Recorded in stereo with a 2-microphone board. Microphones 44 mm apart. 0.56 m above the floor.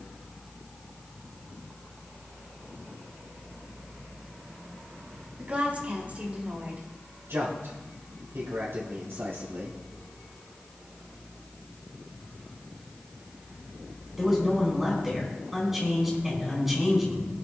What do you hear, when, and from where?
5.4 s a woman speaking: 30° right (ahead or behind), 4 m
7.3 s a man speaking: 65° right (ahead or behind), 4 m
14.2 s a man speaking: 5° right (ahead or behind), 5.5 m